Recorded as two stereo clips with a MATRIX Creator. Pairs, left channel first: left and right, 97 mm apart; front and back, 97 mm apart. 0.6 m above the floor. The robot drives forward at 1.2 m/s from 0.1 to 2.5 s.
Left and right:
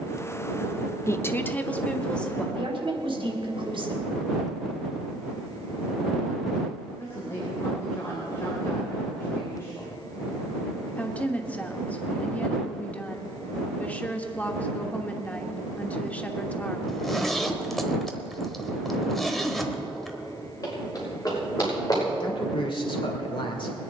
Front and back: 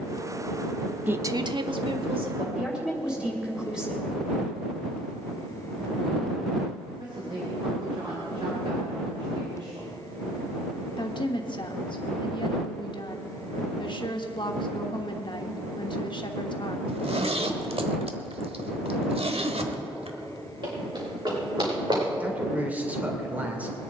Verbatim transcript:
Heat two tablespoonfuls of butter. The argument was deemed conclusive. Presently, Uncle John jumped up and waved his shoulder. How dim it sounds, and yet it will be done. As sure as flocks go home at night unto the shepherd's heart. Doctor Bruce spoke at last.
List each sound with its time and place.
1.1 s a woman speaking: 120° left, 0.6 m; by 2.5 s 170° left, 2.0 m
2.5 s a woman speaking: 100° right, 3 m
7.0 s a woman speaking: 150° left, 2.5 m
11.0 s a woman speaking: 15° left, 1.3 m
16.9 s a zipper: straight behind, 1.2 m
20.6 s running footsteps: 145° left, 6.5 m; by 22.0 s 140° left, 8 m
22.2 s a man speaking: 105° left, 2 m